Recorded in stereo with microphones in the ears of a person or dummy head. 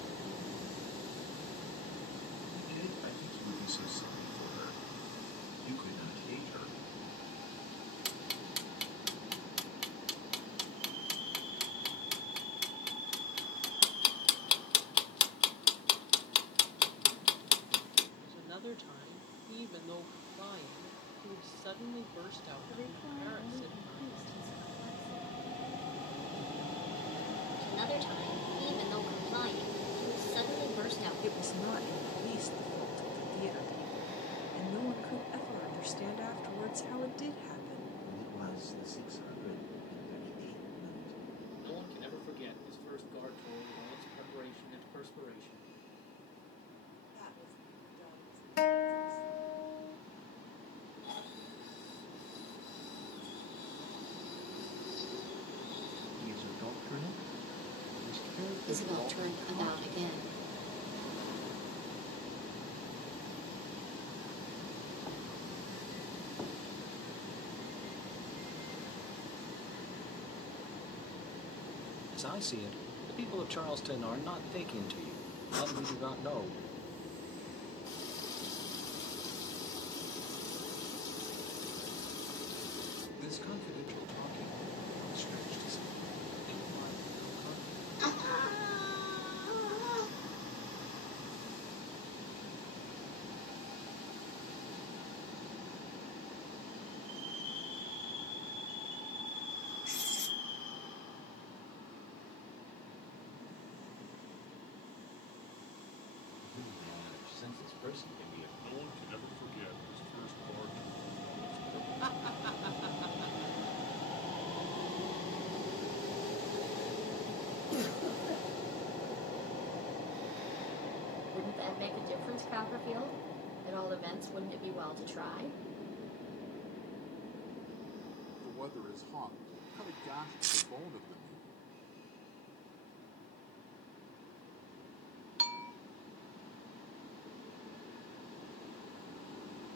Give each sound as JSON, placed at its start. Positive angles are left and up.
{"t": 2.5, "sound": "a man speaking", "side_deg": 85, "distance_m": 4.0}
{"t": 8.1, "sound": "ticking", "side_deg": 0, "distance_m": 1.1}
{"t": 13.8, "sound": "ticking", "side_deg": 30, "distance_m": 0.8}
{"t": 18.2, "sound": "a woman speaking", "side_deg": -25, "distance_m": 0.8}
{"t": 22.7, "sound": "a woman speaking", "side_deg": 15, "distance_m": 1.2}
{"t": 27.5, "sound": "a woman speaking", "side_deg": 40, "distance_m": 2.5}
{"t": 31.2, "sound": "a woman speaking", "side_deg": 45, "distance_m": 0.8}
{"t": 38.0, "sound": "a man speaking", "side_deg": 75, "distance_m": 3.5}
{"t": 41.6, "sound": "a man speaking", "side_deg": 60, "distance_m": 5.5}
{"t": 47.1, "sound": "a woman speaking", "side_deg": 60, "distance_m": 4.0}
{"t": 48.6, "sound": "a guitar", "side_deg": 55, "distance_m": 0.6}
{"t": 51.0, "sound": "snoring", "side_deg": 60, "distance_m": 4.5}
{"t": 56.2, "sound": "a man speaking", "side_deg": -25, "distance_m": 0.9}
{"t": 58.7, "sound": "a woman speaking", "side_deg": -30, "distance_m": 0.8}
{"t": 65.1, "sound": "a thud", "side_deg": 10, "distance_m": 1.4}
{"t": 66.4, "sound": "a thud", "side_deg": 10, "distance_m": 1.0}
{"t": 72.1, "sound": "a man speaking", "side_deg": 5, "distance_m": 0.7}
{"t": 75.5, "sound": "breathing", "side_deg": 65, "distance_m": 0.9}
{"t": 77.8, "sound": "a running tap", "side_deg": 25, "distance_m": 1.2}
{"t": 83.2, "sound": "a man speaking", "side_deg": 65, "distance_m": 5.0}
{"t": 88.0, "sound": "a scream", "side_deg": 70, "distance_m": 4.5}
{"t": 99.9, "sound": "writing", "side_deg": 80, "distance_m": 4.5}
{"t": 106.4, "sound": "a man speaking", "side_deg": 75, "distance_m": 3.0}
{"t": 108.6, "sound": "a man speaking", "side_deg": 50, "distance_m": 2.0}
{"t": 112.0, "sound": "laughter", "side_deg": -55, "distance_m": 0.5}
{"t": 117.7, "sound": "a giggle", "side_deg": 80, "distance_m": 5.5}
{"t": 121.3, "sound": "a woman speaking", "side_deg": -10, "distance_m": 1.5}
{"t": 128.3, "sound": "a man speaking", "side_deg": -15, "distance_m": 0.6}
{"t": 130.4, "sound": "tape being pulled", "side_deg": -70, "distance_m": 0.5}
{"t": 135.4, "sound": "a bell", "side_deg": -10, "distance_m": 0.9}